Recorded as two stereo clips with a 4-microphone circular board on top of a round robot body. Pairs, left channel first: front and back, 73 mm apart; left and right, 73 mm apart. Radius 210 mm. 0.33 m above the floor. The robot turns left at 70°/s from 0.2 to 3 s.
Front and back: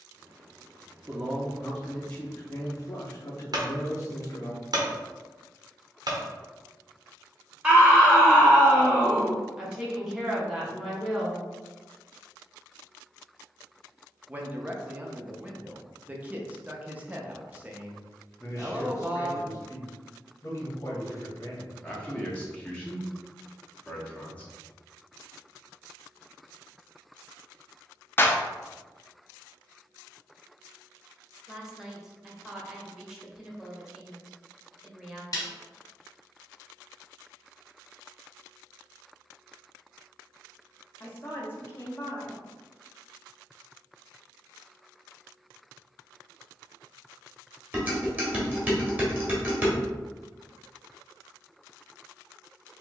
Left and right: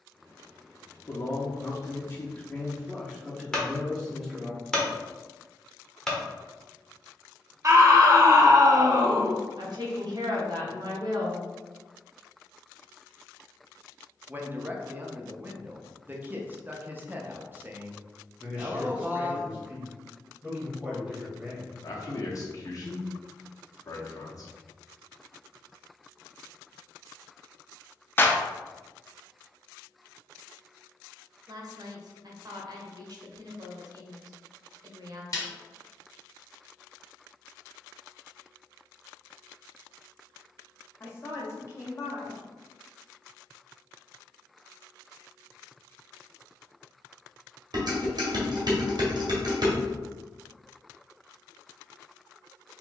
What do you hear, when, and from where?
1.1 s a man speaking: 135° left, 1.1 m; by 4.5 s straight ahead, 1.1 m
3.5 s a clunk: 170° left, 1.2 m
7.6 s a scream: 110° right, 1.0 m
9.6 s a woman speaking: 100° right, 1.7 m
14.3 s a man speaking: 130° right, 0.9 m
18.4 s a man speaking: 15° right, 1.5 m
21.8 s a man speaking: 70° left, 1.5 m
28.2 s a clap: 45° left, 0.8 m
31.5 s a woman speaking: 100° right, 1.3 m
35.3 s a snare drum: 45° left, 1.2 m
41.0 s a woman speaking: 50° left, 1.8 m
47.7 s dishes clattering: 110° right, 1.6 m